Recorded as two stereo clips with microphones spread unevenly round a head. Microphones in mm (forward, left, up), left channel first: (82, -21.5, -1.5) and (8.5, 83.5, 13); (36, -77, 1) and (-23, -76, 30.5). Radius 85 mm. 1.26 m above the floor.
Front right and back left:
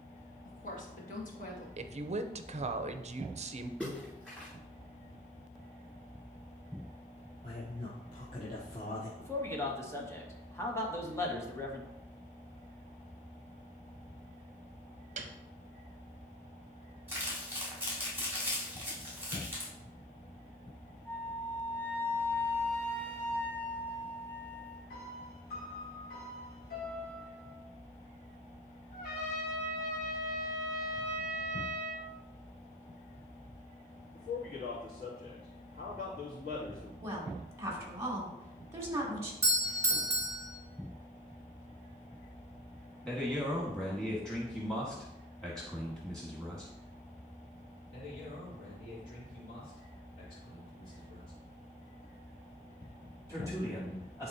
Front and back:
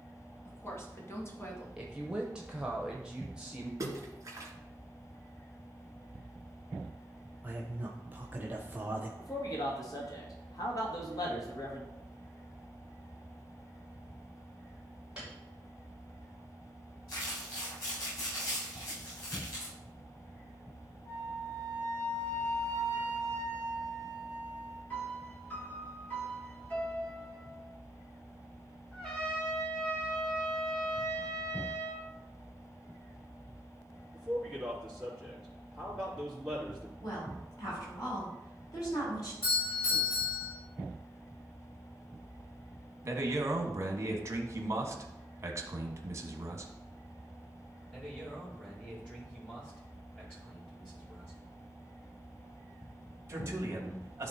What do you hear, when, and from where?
0.5 s a woman speaking: 40° right, 2 m
1.8 s a woman speaking: 90° left, 0.7 m
3.8 s a splash: 140° right, 2.5 m
7.4 s a man speaking: 115° right, 0.8 m
9.2 s a man speaking: 15° left, 1.8 m
15.2 s a piano: 115° left, 0.7 m
17.1 s crumpling: 50° left, 4 m
21.1 s a flute: 20° left, 3 m
24.9 s a piano: 70° right, 2.5 m
28.9 s a trumpet: 85° right, 2.5 m
34.1 s a man speaking: 85° right, 3.5 m
37.0 s a woman speaking: 55° left, 3 m
39.4 s a doorbell: 55° left, 2.0 m
43.0 s a man speaking: 145° right, 1.5 m
47.9 s a man speaking: 70° right, 3 m
53.3 s a man speaking: 125° right, 2 m